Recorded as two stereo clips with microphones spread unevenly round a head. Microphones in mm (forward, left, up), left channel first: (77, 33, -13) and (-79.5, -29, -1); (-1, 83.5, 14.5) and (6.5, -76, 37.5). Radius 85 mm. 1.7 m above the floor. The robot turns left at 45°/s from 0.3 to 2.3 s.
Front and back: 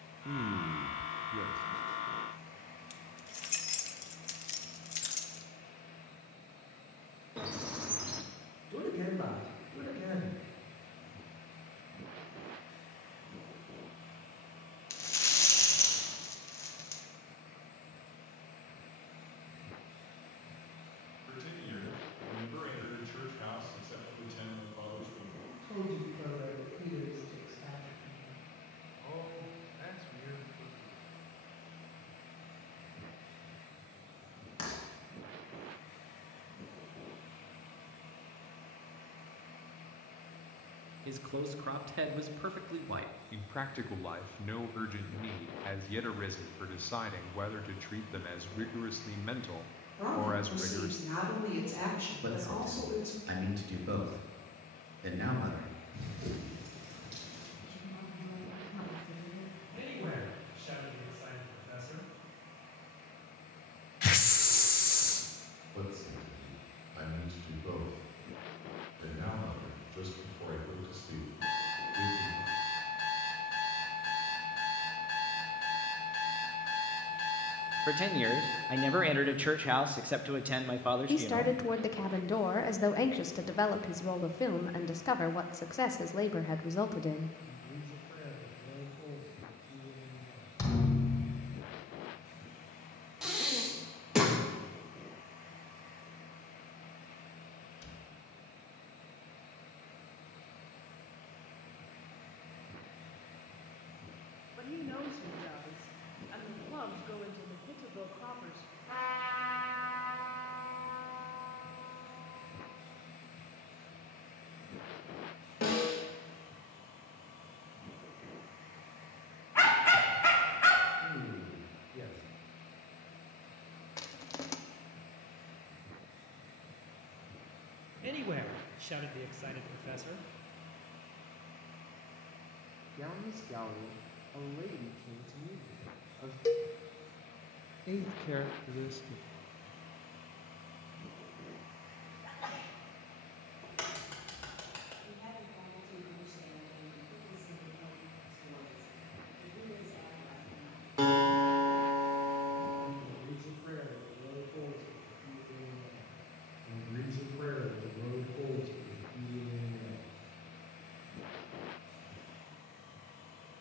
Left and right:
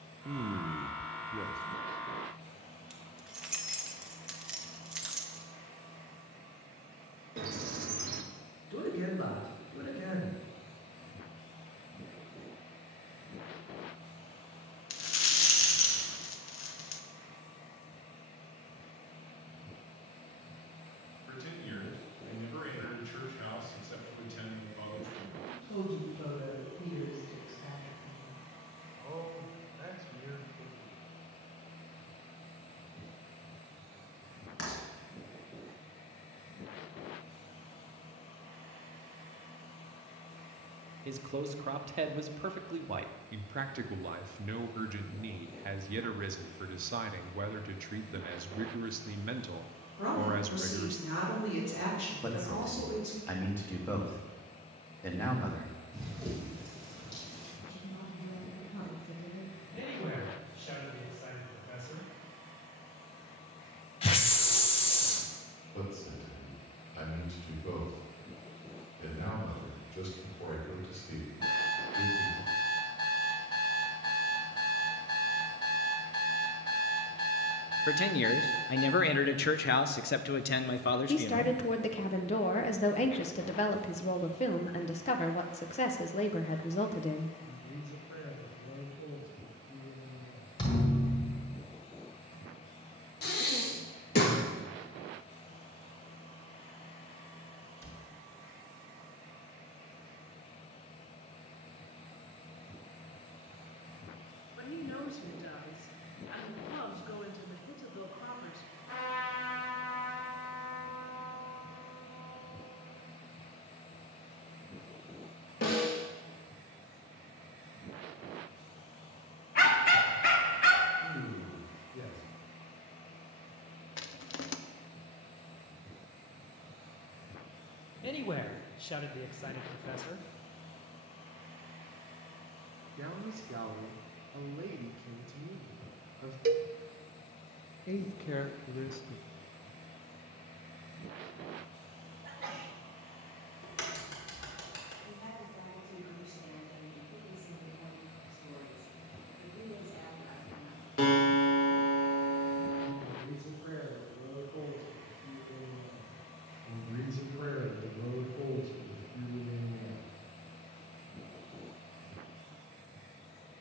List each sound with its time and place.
0.2 s a man speaking: 120° right, 0.6 m; by 1.6 s straight behind, 0.6 m
2.9 s keys jangling: 10° right, 0.8 m
7.4 s a bird: 80° right, 0.8 m
8.7 s a man speaking: 90° left, 3 m
14.9 s a rattle: 100° left, 0.8 m
21.3 s a man speaking: 85° left, 3 m
25.5 s a woman speaking: 130° left, 2.5 m
29.0 s a man speaking: 15° right, 1.7 m
34.6 s writing: 80° left, 3 m
41.0 s a man speaking: 140° right, 0.8 m
43.3 s a man speaking: 60° right, 0.7 m
50.0 s a woman speaking: 100° left, 3.5 m
52.2 s a man speaking: 170° left, 1.6 m
55.9 s running footsteps: 170° right, 3 m; by 57.5 s 150° left, 3 m
57.6 s a woman speaking: 45° left, 1.7 m
59.7 s a man speaking: 145° left, 3.5 m
64.0 s a hiss: 35° left, 0.6 m
65.7 s a man speaking: 145° left, 3.5 m
71.4 s an alarm clock: 30° left, 2 m
77.9 s a man speaking: 120° left, 0.6 m
81.1 s a woman speaking: 80° left, 0.6 m
87.4 s a man speaking: 85° left, 2.0 m
90.6 s a thud: 65° left, 1.5 m
93.2 s breathing: 120° left, 1.4 m
97.8 s a cupboard door: 15° left, 1.8 m
104.6 s a woman speaking: 100° left, 1.3 m
108.9 s a trumpet: 100° left, 3 m
115.6 s a snare drum: 60° left, 2.5 m
119.5 s a dog barking: 95° left, 1.4 m
121.0 s a man speaking: 100° left, 2.5 m
124.0 s crushing: 95° left, 0.5 m
128.0 s a man speaking: 155° left, 0.7 m
133.0 s a man speaking: 80° right, 0.8 m
136.4 s a cowbell: 50° right, 0.6 m
137.9 s a man speaking: 60° left, 0.5 m
142.2 s a sneeze: 45° right, 1.6 m
143.6 s a crack: 100° left, 1.9 m
145.0 s a woman speaking: 100° left, 4.5 m
151.0 s a guitar: 135° left, 2.5 m
153.0 s a man speaking: 70° left, 4 m
156.7 s a man speaking: 50° left, 3 m